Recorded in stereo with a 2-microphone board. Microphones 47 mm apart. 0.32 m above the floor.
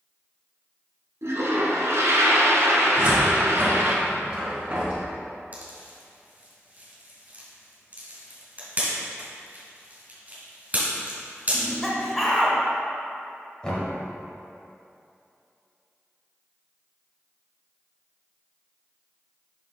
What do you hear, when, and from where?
1.2 s a toilet flushing: 80° right, 1.3 m
3.0 s a cupboard door: 30° right (ahead or behind), 1.7 m
5.5 s a pop: 30° right (ahead or behind), 2 m
11.5 s laughter: 5° left (ahead or behind), 1.2 m
13.6 s knocking: 15° left (ahead or behind), 1.5 m